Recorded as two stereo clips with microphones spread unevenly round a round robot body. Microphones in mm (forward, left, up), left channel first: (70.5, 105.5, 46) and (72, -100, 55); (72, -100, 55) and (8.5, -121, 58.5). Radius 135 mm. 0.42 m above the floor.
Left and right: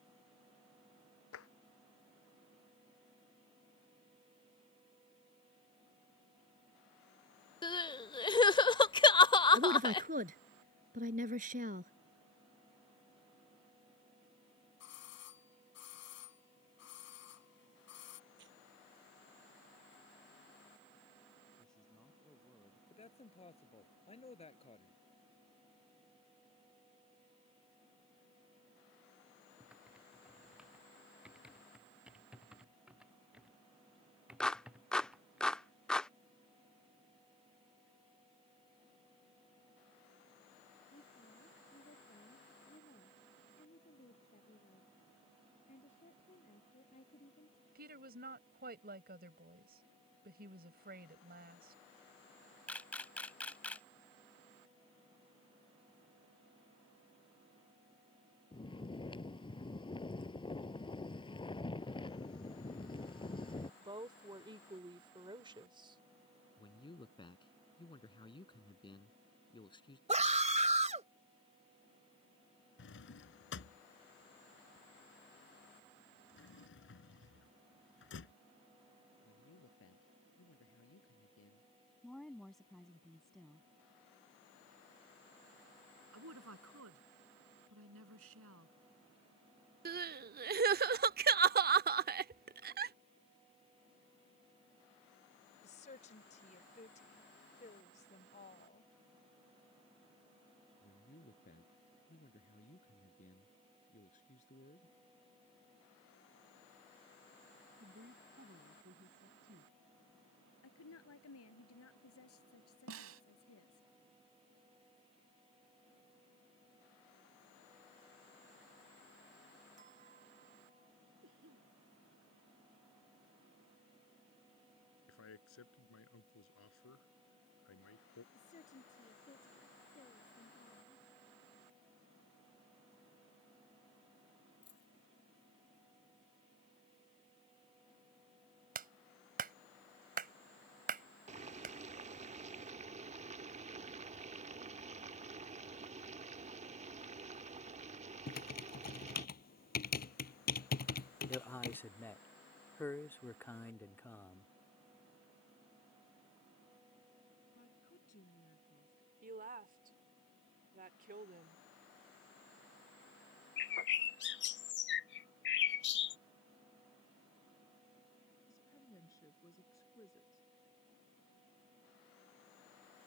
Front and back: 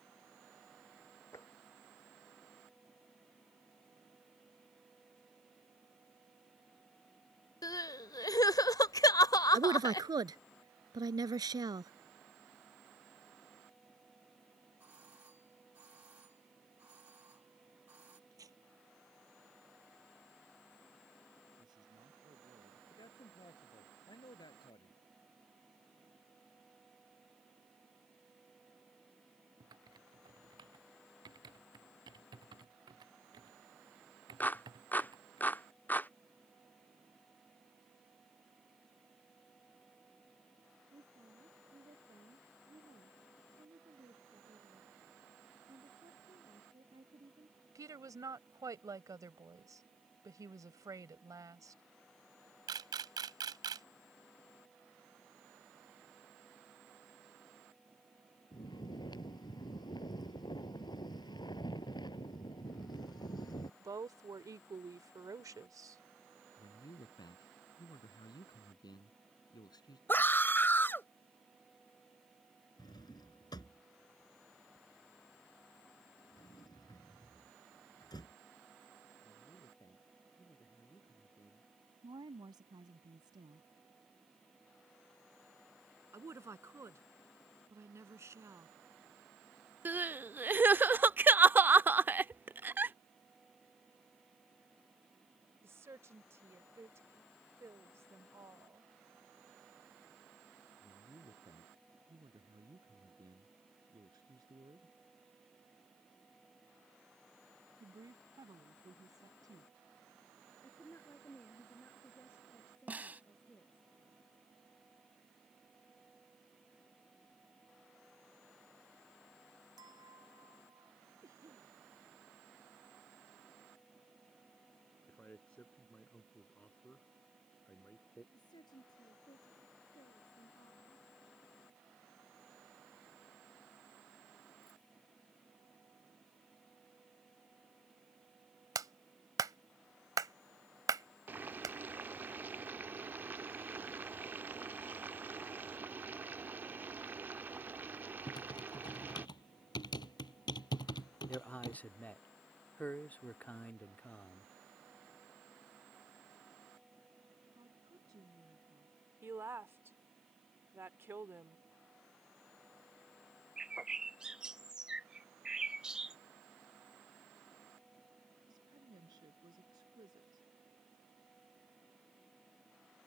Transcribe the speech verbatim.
I would if I could, but I never shall. This is not her word, but that's impossible. I know that, Toddy. Peter was not quite like other boys, but he was afraid at last. Both were equally ferocious. When you look back, you wonder how you can have been. You'll excuse me. More and more surprising things still. I would if I could, but I never shall. Oh, God! The certainty of it fills them all. When you look back, you wonder how you can have been. You'll excuse the word? He breathed heavily through his set teeth. I could not like a man who did not possess such sentiments as his. If I accepted my uncle's offer, I might hope. The certainty of it fills them all. Their eyes had met. Hers were kind and calm. He laughed. That killed him. His penmanship was exquisite.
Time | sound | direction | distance
1.3 | tapping | 90° left | ?
7.6 | crying | 25° left | ?
9.5 | a woman speaking | 150° right | ?
14.8 | a doorbell | 120° left | ?
18.3 | tearing paper | 135° right | ?
21.6 | a man speaking | straight behind | ?
22.9 | a man speaking | 30° left | ?
29.6 | typing on a keyboard | 175° right | ?
34.4 | a clap | 15° left | ?
40.9 | a woman speaking | 155° left | ?
47.8 | a woman speaking | 135° right | ?
52.7 | a camera shutter | 175° left | ?
58.5 | snoring | 25° left | ?
63.8 | a woman speaking | 155° right | ?
66.6 | a man speaking | 25° left | ?
70.1 | a scream | 35° right | ?
72.8 | a drawer | 65° left | ?
79.2 | a man speaking | 80° left | ?
82.0 | a woman speaking | straight behind | ?
86.1 | a woman speaking | 115° right | ?
89.8 | crying | 105° right | ?
95.6 | a woman speaking | 145° left | ?
100.8 | a man speaking | 150° left | ?
107.8 | a woman speaking | 140° right | ?
110.6 | a woman speaking | 90° left | ?
112.9 | a snare drum | 95° right | ?
119.8 | a clink | 150° right | ?
121.2 | a cough | 130° right | ?
125.1 | a man speaking | 100° left | ?
128.3 | a woman speaking | 40° left | ?
134.6 | a dropped coin | 55° left | ?
138.8 | a clap | 140° right | ?
141.3 | boiling | 120° right | ?
148.3 | typing on a keyboard | 45° left | ?
151.3 | a man speaking | 30° left | ?
157.5 | a woman speaking | 145° left | ?
159.2 | a woman speaking | 120° right | ?
163.6 | a bird | 115° left | ?
168.5 | a woman speaking | 170° left | ?